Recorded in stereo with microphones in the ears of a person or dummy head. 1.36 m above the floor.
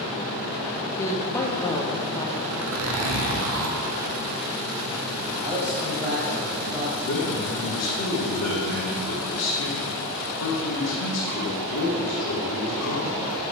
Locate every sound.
1.0 s a woman speaking: 20° left (ahead or behind), 0.6 m
2.5 s a zipper: 80° right, 0.8 m
5.4 s a man speaking: 20° right (ahead or behind), 1.7 m
7.0 s a man speaking: 80° left, 1.4 m